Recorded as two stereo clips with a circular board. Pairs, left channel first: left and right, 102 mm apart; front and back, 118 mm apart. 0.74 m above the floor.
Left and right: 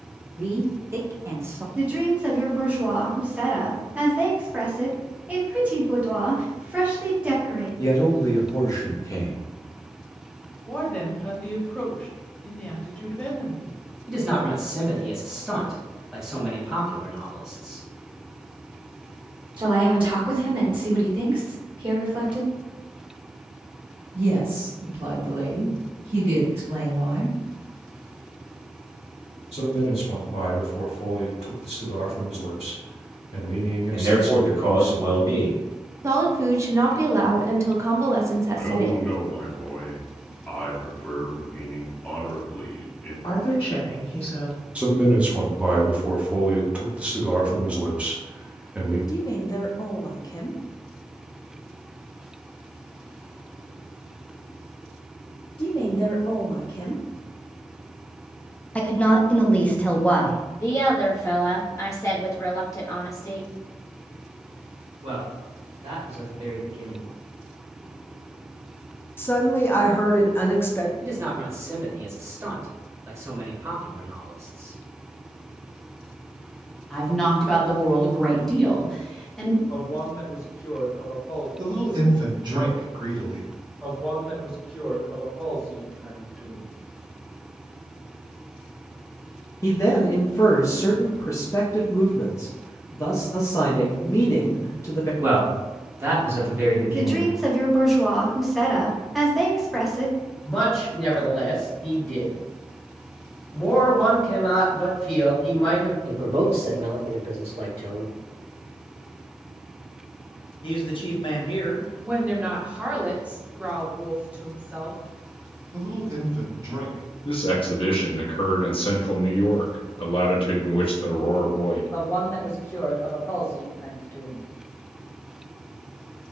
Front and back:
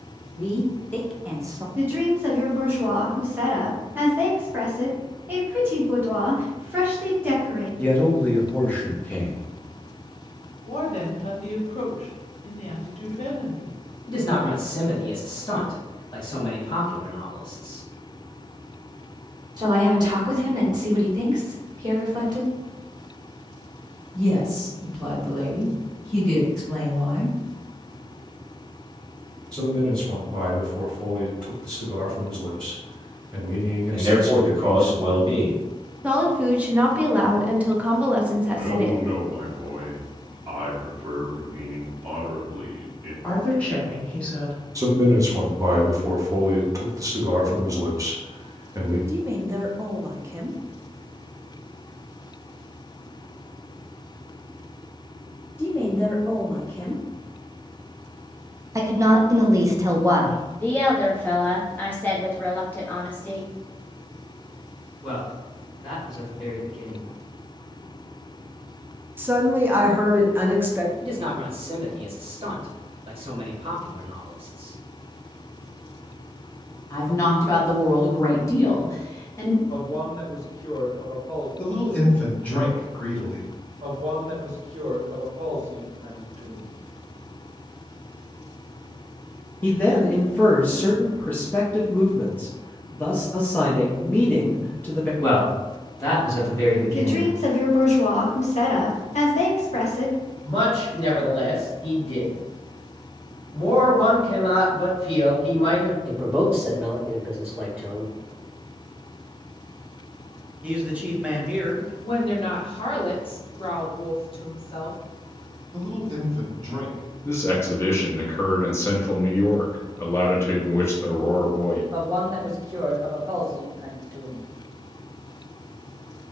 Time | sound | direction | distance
0.3 | a woman speaking | 20° right | 0.8 m
1.8 | a woman speaking | 140° right | 0.9 m
7.8 | a man speaking | 65° left | 0.7 m
10.7 | a woman speaking | 10° left | 1.0 m
14.1 | a man speaking | 5° right | 1.3 m
19.6 | a woman speaking | 125° right | 1.2 m
24.1 | a woman speaking | 85° right | 1.9 m
29.5 | a man speaking | 85° left | 1.3 m
33.9 | a man speaking | 135° right | 1.6 m
36.0 | a woman speaking | 110° right | 0.5 m
38.5 | a man speaking | 155° left | 0.8 m
43.2 | a woman speaking | 80° left | 1.4 m
44.8 | a man speaking | 155° right | 0.7 m
49.1 | a woman speaking | 125° left | 0.5 m
55.6 | a woman speaking | 70° left | 1.1 m
58.8 | a woman speaking | 155° left | 0.5 m
60.6 | a woman speaking | 65° left | 0.9 m
65.0 | a man speaking | 90° right | 1.7 m
69.2 | a woman speaking | 130° left | 0.5 m
71.0 | a man speaking | 150° right | 1.0 m
76.9 | a woman speaking | 10° left | 1.0 m
79.7 | a man speaking | 50° left | 0.8 m
81.6 | a man speaking | 70° right | 1.2 m
83.8 | a man speaking | 170° right | 0.7 m
89.6 | a man speaking | 65° left | 0.5 m
95.2 | a man speaking | 40° right | 1.0 m
96.9 | a woman speaking | straight ahead | 0.9 m
100.5 | a man speaking | 10° left | 1.3 m
106.0 | a man speaking | 100° right | 1.7 m
110.6 | a man speaking | 105° left | 0.7 m
112.0 | a woman speaking | 15° right | 0.8 m
115.7 | a man speaking | 130° right | 1.7 m
117.2 | a man speaking | 65° left | 0.8 m
121.9 | a man speaking | 135° left | 0.9 m